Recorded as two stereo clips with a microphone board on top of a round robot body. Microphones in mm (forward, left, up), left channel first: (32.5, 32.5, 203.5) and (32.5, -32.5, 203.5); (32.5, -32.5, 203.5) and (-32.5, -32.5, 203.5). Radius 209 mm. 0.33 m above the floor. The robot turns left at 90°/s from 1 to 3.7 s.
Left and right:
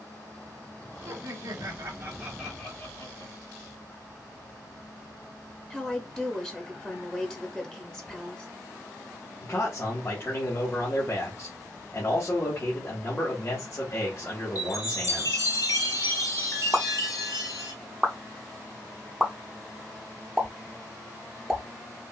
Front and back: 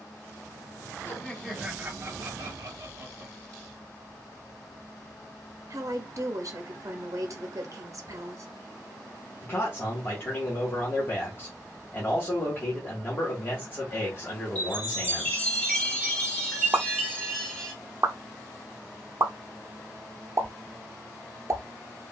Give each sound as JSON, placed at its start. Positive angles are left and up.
{"t": 1.1, "sound": "laughter", "azimuth_deg": -55, "distance_m": 3.0}
{"t": 5.7, "sound": "a woman speaking", "azimuth_deg": 180, "distance_m": 1.0}
{"t": 9.4, "sound": "a man speaking", "azimuth_deg": 45, "distance_m": 1.8}
{"t": 14.6, "sound": "a chime", "azimuth_deg": 65, "distance_m": 2.5}
{"t": 16.7, "sound": "a pop", "azimuth_deg": -170, "distance_m": 0.9}